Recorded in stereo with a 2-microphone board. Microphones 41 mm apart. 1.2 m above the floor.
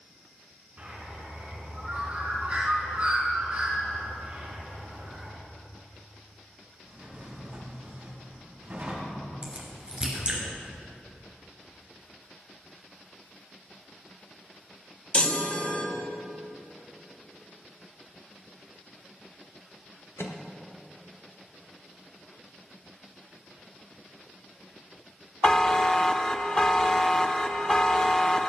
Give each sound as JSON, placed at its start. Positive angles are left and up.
{"t": 0.8, "sound": "a bird", "side_deg": -35, "distance_m": 5.5}
{"t": 6.8, "sound": "a drawer", "side_deg": -35, "distance_m": 4.5}
{"t": 9.4, "sound": "a crack", "side_deg": -25, "distance_m": 3.5}
{"t": 15.1, "sound": "a chime", "side_deg": 30, "distance_m": 1.1}
{"t": 20.2, "sound": "a microwave", "side_deg": 85, "distance_m": 1.0}
{"t": 25.4, "sound": "a buzzer", "side_deg": 15, "distance_m": 0.5}